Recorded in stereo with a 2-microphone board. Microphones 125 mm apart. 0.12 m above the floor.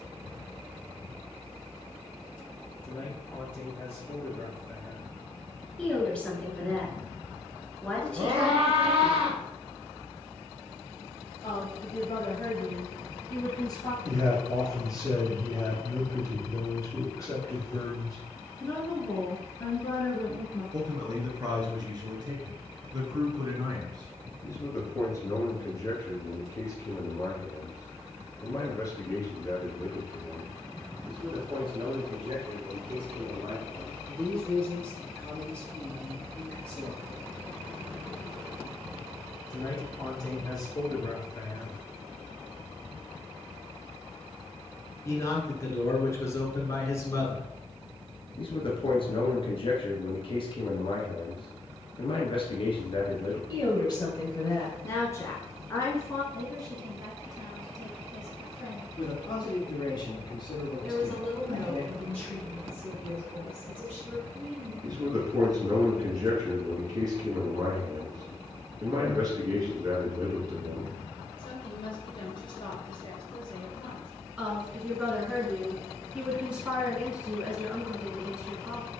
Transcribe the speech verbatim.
Tonight, Auntie has photographed the hen. He owed her something for that. Why did she try? Oh, if your brother heard you, he would construct. He had often said he had no pity for those who accepted burdens. But on the whole, I'm glad I went with my... Ultimately, the prize was usually taken. The crew put in irons. These were the points no one conjectured when the case came into my hands. And my investigations added little to them. These were the points no one conjectured when the case came into my hands. For these reasons, the colleagues remain inexorable. Tonight, Auntie has photographed the hen. He knocked at the door, which was opened by his mother. These were the points no one conjectured when the case came into my hands. And my investigations added little. He owed her something for that. Now, Jack, I'm fought. Later, she came back to town to take the place of her friend. With a positive duration of considerable There was a little note of entreaty in Sylvia's voice, as if she were pleading. These were the points no one conjectured when the case came into my hands. And my investigations added little to them. Something must be done to stop this expose at once. Of, if your brother heard you, he would conspire against you as your uncle did against your father.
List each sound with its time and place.
2.8 s a man speaking: 15° left (ahead or behind), 2.0 m
5.8 s a woman speaking: 10° left (ahead or behind), 1.6 m
8.2 s a scream: 50° right (ahead or behind), 2.5 m
11.4 s a woman speaking: 35° left (ahead or behind), 1.8 m
14.0 s a man speaking: 30° left (ahead or behind), 1.9 m
18.6 s a woman speaking: 20° left (ahead or behind), 1.6 m
20.7 s a man speaking: 40° right (ahead or behind), 1.5 m
24.4 s a man speaking: 25° left (ahead or behind), 1.7 m
31.1 s a man speaking: 45° right (ahead or behind), 2 m
34.1 s a man speaking: 10° left (ahead or behind), 2 m
39.5 s a man speaking: 35° left (ahead or behind), 1.6 m
45.0 s a man speaking: 25° left (ahead or behind), 1.5 m
48.4 s a man speaking: 50° left (ahead or behind), 1.6 m
53.5 s a woman speaking: 35° left (ahead or behind), 1.8 m
54.8 s a woman speaking: 25° left (ahead or behind), 1.3 m
56.3 s a woman speaking: 35° right (ahead or behind), 1.5 m
59.0 s a man speaking: 40° left (ahead or behind), 1.7 m
60.8 s a woman speaking: 10° left (ahead or behind), 1.4 m
64.8 s a man speaking: 35° right (ahead or behind), 2 m
71.4 s a woman speaking: 45° left (ahead or behind), 1.9 m
74.4 s a woman speaking: 10° right (ahead or behind), 1.2 m